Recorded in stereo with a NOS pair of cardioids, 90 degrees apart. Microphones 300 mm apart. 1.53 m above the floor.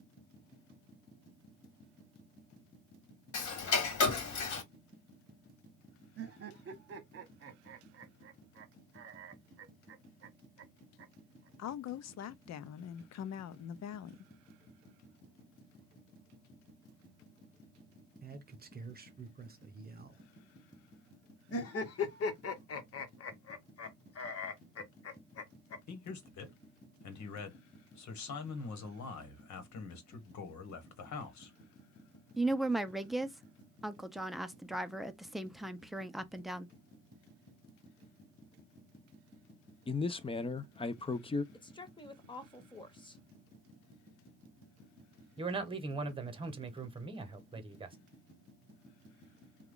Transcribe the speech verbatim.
I'll go slap down and come out in the valley. Ed could scarce repress a yell. Here's the bit. And he read, Sir Simon was alive after Mister Gore left the house. You know where my rig is? Uncle John asked the driver, at the same time peering up and down. In this manner, I procured... It struck me with awful force. You are not leaving one of them at home to make room for me, I hope, Lady Augusta.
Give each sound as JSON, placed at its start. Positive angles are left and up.
{"t": 3.3, "sound": "ticking", "azimuth_deg": 70, "distance_m": 1.3}
{"t": 6.2, "sound": "laughter", "azimuth_deg": -45, "distance_m": 1.0}
{"t": 11.6, "sound": "a woman speaking", "azimuth_deg": 60, "distance_m": 0.6}
{"t": 18.2, "sound": "a man speaking", "azimuth_deg": -30, "distance_m": 1.1}
{"t": 21.5, "sound": "laughter", "azimuth_deg": 55, "distance_m": 1.1}
{"t": 25.9, "sound": "a man speaking", "azimuth_deg": 70, "distance_m": 1.2}
{"t": 32.4, "sound": "a woman speaking", "azimuth_deg": 0, "distance_m": 0.5}
{"t": 39.9, "sound": "a man speaking", "azimuth_deg": 20, "distance_m": 0.5}
{"t": 41.5, "sound": "a woman speaking", "azimuth_deg": 15, "distance_m": 0.8}
{"t": 45.4, "sound": "a man speaking", "azimuth_deg": -15, "distance_m": 1.0}